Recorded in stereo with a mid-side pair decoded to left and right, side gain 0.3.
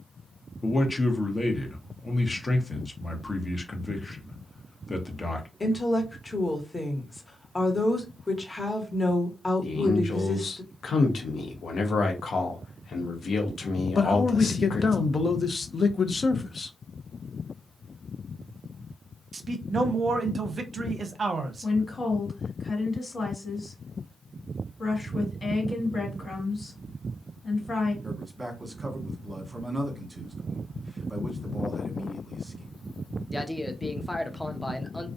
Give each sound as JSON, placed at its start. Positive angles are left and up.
{"t": 0.6, "sound": "a man speaking", "azimuth_deg": 30, "distance_m": 0.9}
{"t": 5.6, "sound": "a woman speaking", "azimuth_deg": 25, "distance_m": 1.1}
{"t": 9.6, "sound": "a man speaking", "azimuth_deg": 70, "distance_m": 0.8}
{"t": 13.9, "sound": "a man speaking", "azimuth_deg": 45, "distance_m": 0.6}
{"t": 19.3, "sound": "a man speaking", "azimuth_deg": -55, "distance_m": 0.6}
{"t": 21.6, "sound": "a woman speaking", "azimuth_deg": 40, "distance_m": 1.6}
{"t": 28.0, "sound": "a man speaking", "azimuth_deg": -30, "distance_m": 1.0}
{"t": 33.3, "sound": "a man speaking", "azimuth_deg": 10, "distance_m": 0.6}